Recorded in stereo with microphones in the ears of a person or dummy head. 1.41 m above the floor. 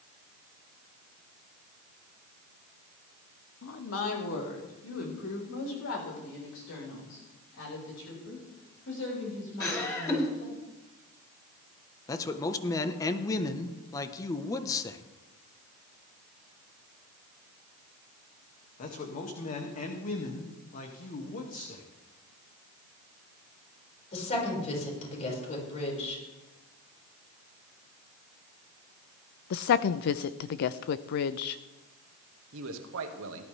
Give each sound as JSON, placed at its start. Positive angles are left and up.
{"t": 3.6, "sound": "a woman speaking", "side_deg": 80, "distance_m": 2.0}
{"t": 9.6, "sound": "laughter", "side_deg": 15, "distance_m": 6.5}
{"t": 12.1, "sound": "a man speaking", "side_deg": 15, "distance_m": 1.0}
{"t": 18.8, "sound": "a man speaking", "side_deg": 45, "distance_m": 2.0}
{"t": 24.1, "sound": "a woman speaking", "side_deg": 40, "distance_m": 5.5}
{"t": 29.5, "sound": "a woman speaking", "side_deg": 55, "distance_m": 0.6}
{"t": 32.5, "sound": "a man speaking", "side_deg": -80, "distance_m": 1.7}